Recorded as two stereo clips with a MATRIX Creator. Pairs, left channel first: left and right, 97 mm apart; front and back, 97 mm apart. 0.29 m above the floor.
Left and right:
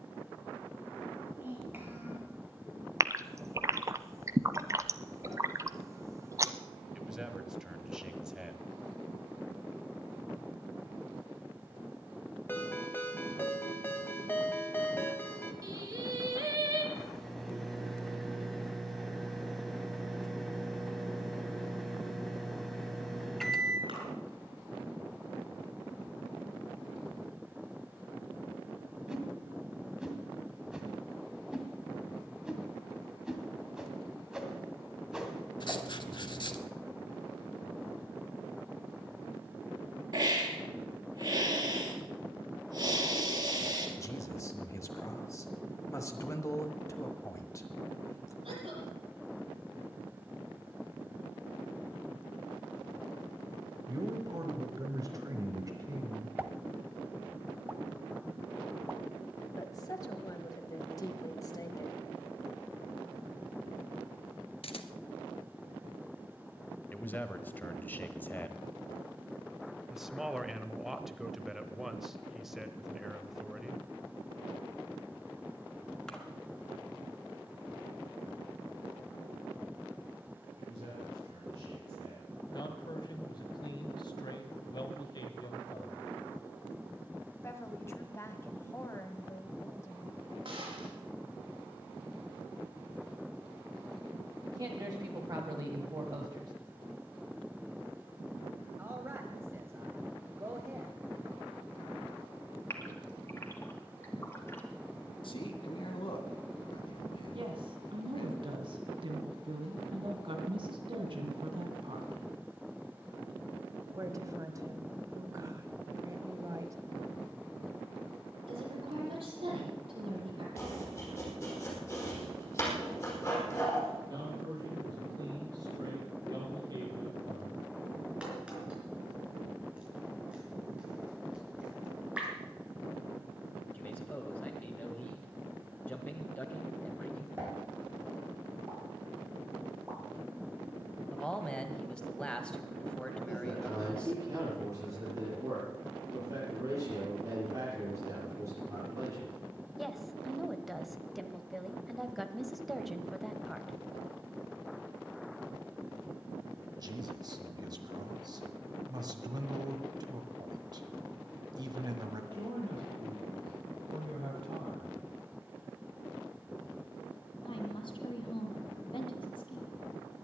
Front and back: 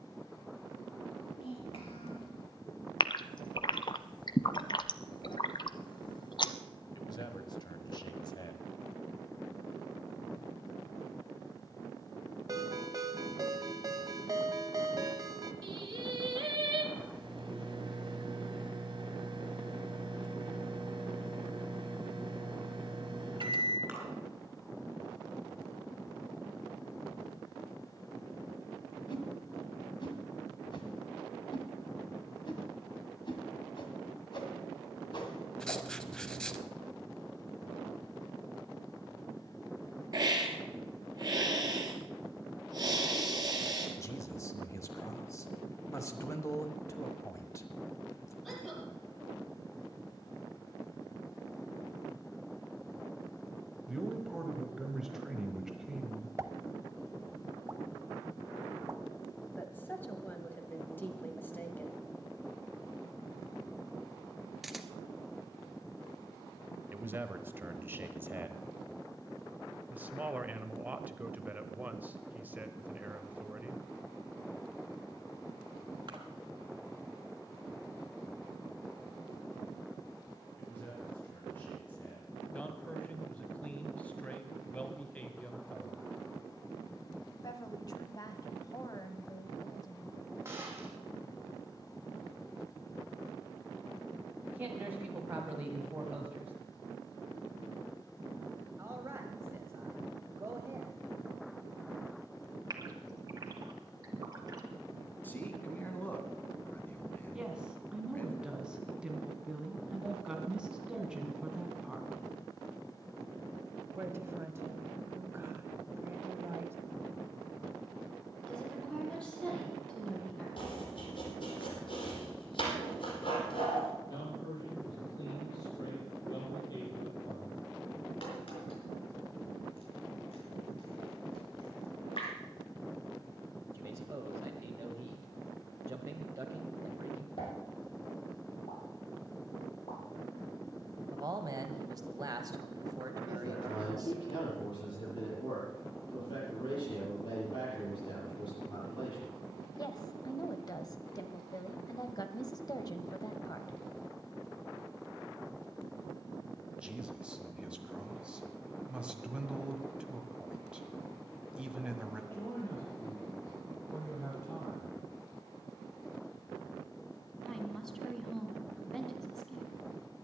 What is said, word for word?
It was Everett's turn to shake his head. Jesus and his cross must dwindle to a point. The only part of Montgomery's training which came... But such a one would have been deeply mistaken. It was Everett's turn to shake his head. The smaller animal ought to go to bed at once, he said with an air of authority. Don Pershing was a clean, straight, well-behaved young fellow. Beverly drew back in horror and grew older. Can't nurse people properly before posters. All right, says I. Go ahead. See, come here and look. Yes, I know it does, dear old Billy, and I've got Missus Durgin for that part. Where to, Frontier? Oh, God, you're gonna do right. Does it require much study to learn the part? Don Pershing was a clean, straight, well-behaved young fellow. You may suppose I paid no heed, jumping, ducking, and breaking. Of all men, he was the last who could afford to bury a crisis. The counterforces had been at work to affect the ratio of manufacturing establishments to population. Yes, I know it does, dimpled Billy, and I've got Missus Durgin for that part. Jesus and his cross must dwindle to a point, even in the rip. Join us, please, when you have time. I must hurry home. Vengeance is scared.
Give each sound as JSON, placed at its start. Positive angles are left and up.
{"t": 1.4, "sound": "a child speaking", "azimuth_deg": -25, "distance_m": 3.5}
{"t": 3.0, "sound": "a gasp", "azimuth_deg": -35, "distance_m": 0.6}
{"t": 7.0, "sound": "a man speaking", "azimuth_deg": -10, "distance_m": 1.3}
{"t": 12.5, "sound": "a ringtone", "azimuth_deg": 150, "distance_m": 1.2}
{"t": 15.6, "sound": "singing", "azimuth_deg": -140, "distance_m": 1.4}
{"t": 16.9, "sound": "a microwave", "azimuth_deg": 175, "distance_m": 1.4}
{"t": 23.9, "sound": "a splash", "azimuth_deg": -115, "distance_m": 4.5}
{"t": 29.1, "sound": "a whoosh", "azimuth_deg": -10, "distance_m": 2.0}
{"t": 35.6, "sound": "writing", "azimuth_deg": 80, "distance_m": 0.9}
{"t": 40.1, "sound": "a hiss", "azimuth_deg": -130, "distance_m": 2.5}
{"t": 44.0, "sound": "a man speaking", "azimuth_deg": 45, "distance_m": 1.5}
{"t": 48.4, "sound": "a woman speaking", "azimuth_deg": -90, "distance_m": 6.5}
{"t": 53.9, "sound": "a man speaking", "azimuth_deg": -100, "distance_m": 1.2}
{"t": 56.4, "sound": "a pop", "azimuth_deg": -145, "distance_m": 0.6}
{"t": 59.6, "sound": "a woman speaking", "azimuth_deg": 60, "distance_m": 1.6}
{"t": 64.6, "sound": "a camera shutter", "azimuth_deg": 90, "distance_m": 0.8}
{"t": 66.9, "sound": "a man speaking", "azimuth_deg": 140, "distance_m": 1.0}
{"t": 69.9, "sound": "a man speaking", "azimuth_deg": -170, "distance_m": 0.9}
{"t": 76.1, "sound": "a splash", "azimuth_deg": 170, "distance_m": 2.0}
{"t": 80.6, "sound": "a man speaking", "azimuth_deg": -70, "distance_m": 4.5}
{"t": 82.5, "sound": "a man speaking", "azimuth_deg": 70, "distance_m": 1.9}
{"t": 87.4, "sound": "a woman speaking", "azimuth_deg": 35, "distance_m": 1.7}
{"t": 90.5, "sound": "a gunshot", "azimuth_deg": -115, "distance_m": 3.0}
{"t": 94.4, "sound": "a man speaking", "azimuth_deg": -115, "distance_m": 1.5}
{"t": 98.8, "sound": "a man speaking", "azimuth_deg": -135, "distance_m": 1.3}
{"t": 102.7, "sound": "a gasp", "azimuth_deg": 140, "distance_m": 2.5}
{"t": 105.2, "sound": "a man speaking", "azimuth_deg": 70, "distance_m": 2.0}
{"t": 107.3, "sound": "a woman speaking", "azimuth_deg": -100, "distance_m": 2.5}
{"t": 113.9, "sound": "a woman speaking", "azimuth_deg": -125, "distance_m": 1.5}
{"t": 118.5, "sound": "a woman speaking", "azimuth_deg": -80, "distance_m": 7.5}
{"t": 120.6, "sound": "chopping", "azimuth_deg": 25, "distance_m": 5.0}
{"t": 124.1, "sound": "a man speaking", "azimuth_deg": -45, "distance_m": 8.5}
{"t": 128.2, "sound": "a crack", "azimuth_deg": -15, "distance_m": 4.5}
{"t": 133.7, "sound": "a man speaking", "azimuth_deg": 145, "distance_m": 1.5}
{"t": 137.4, "sound": "a pop", "azimuth_deg": -25, "distance_m": 5.0}
{"t": 141.1, "sound": "a man speaking", "azimuth_deg": 165, "distance_m": 1.8}
{"t": 143.3, "sound": "a man speaking", "azimuth_deg": -35, "distance_m": 8.5}
{"t": 149.8, "sound": "a woman speaking", "azimuth_deg": -5, "distance_m": 1.2}
{"t": 156.8, "sound": "a man speaking", "azimuth_deg": -105, "distance_m": 1.6}
{"t": 162.3, "sound": "a man speaking", "azimuth_deg": -65, "distance_m": 6.5}
{"t": 167.4, "sound": "a woman speaking", "azimuth_deg": 85, "distance_m": 2.5}